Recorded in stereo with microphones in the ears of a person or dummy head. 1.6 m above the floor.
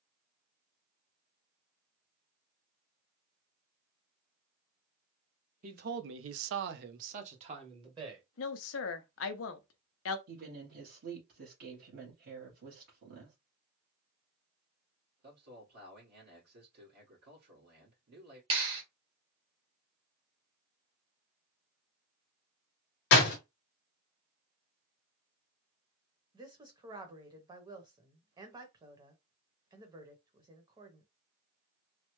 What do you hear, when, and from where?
5.6 s a man speaking: 40° right (ahead or behind), 0.7 m; by 8.2 s 25° right (ahead or behind), 1.2 m
8.4 s a woman speaking: 70° left (ahead or behind), 0.6 m
10.3 s a woman speaking: 55° right (ahead or behind), 1.3 m
15.2 s a man speaking: 65° right (ahead or behind), 1.5 m
18.5 s a clap: 30° right (ahead or behind), 1.7 m
23.1 s a door slam: 60° left (ahead or behind), 0.9 m
26.3 s a woman speaking: 20° right (ahead or behind), 0.9 m